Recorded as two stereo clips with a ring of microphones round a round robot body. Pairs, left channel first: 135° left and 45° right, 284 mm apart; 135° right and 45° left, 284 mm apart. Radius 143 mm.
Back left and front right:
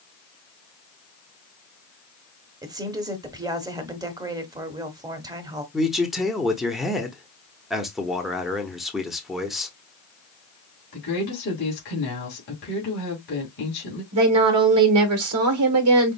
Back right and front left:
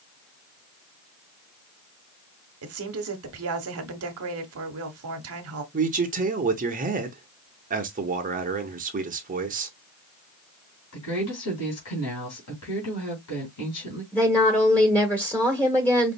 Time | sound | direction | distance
2.6 | a woman speaking | 30° left | 1.2 m
5.7 | a man speaking | 45° left | 0.9 m
10.9 | a woman speaking | 170° right | 2.5 m
14.1 | a woman speaking | 50° right | 1.3 m